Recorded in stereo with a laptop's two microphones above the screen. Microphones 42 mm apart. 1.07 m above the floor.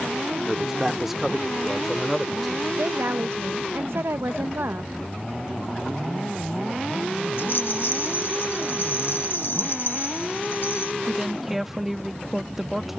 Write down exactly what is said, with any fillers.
Her back was covered with blood from another petite. They rallied me and said I was in love. We then carefully recork the bottle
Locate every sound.
0.5 s a man speaking: 15° right (ahead or behind); by 2.7 s 5° left (ahead or behind)
2.8 s a woman speaking: 70° right (ahead or behind)
7.4 s a rattle: 65° left (ahead or behind)
11.1 s a woman speaking: 5° right (ahead or behind)